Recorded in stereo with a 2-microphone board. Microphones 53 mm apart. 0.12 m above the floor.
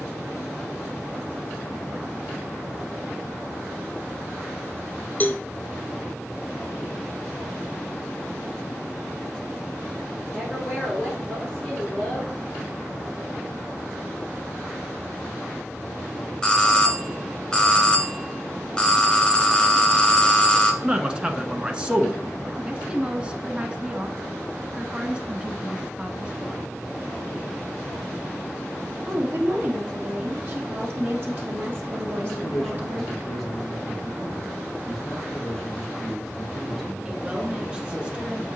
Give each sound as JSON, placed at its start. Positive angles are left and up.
{"t": 5.2, "sound": "a cowbell", "side_deg": 35, "distance_m": 0.6}
{"t": 10.3, "sound": "a woman speaking", "side_deg": 10, "distance_m": 4.5}
{"t": 16.4, "sound": "a doorbell", "side_deg": 15, "distance_m": 1.5}
{"t": 20.8, "sound": "a man speaking", "side_deg": -20, "distance_m": 1.1}
{"t": 22.6, "sound": "a woman speaking", "side_deg": -20, "distance_m": 1.1}
{"t": 29.1, "sound": "a woman speaking", "side_deg": -35, "distance_m": 1.5}
{"t": 32.1, "sound": "a man speaking", "side_deg": 5, "distance_m": 5.0}
{"t": 37.0, "sound": "a woman speaking", "side_deg": -25, "distance_m": 1.7}